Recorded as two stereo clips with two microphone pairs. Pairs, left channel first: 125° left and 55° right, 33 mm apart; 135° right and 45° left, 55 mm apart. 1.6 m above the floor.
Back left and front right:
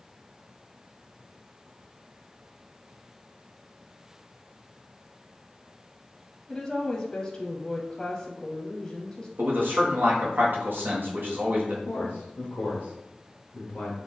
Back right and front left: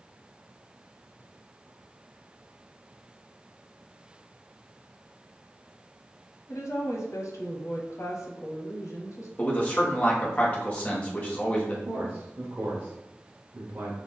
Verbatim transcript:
It is always best to avoid classical illusions, but with a certain lack of practical sense, which has always been. Of course, of course. Replied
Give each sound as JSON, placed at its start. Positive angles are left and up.
{"t": 6.5, "sound": "a woman speaking", "azimuth_deg": -160, "distance_m": 0.8}
{"t": 9.4, "sound": "a man speaking", "azimuth_deg": -70, "distance_m": 1.1}
{"t": 11.8, "sound": "a man speaking", "azimuth_deg": 95, "distance_m": 0.8}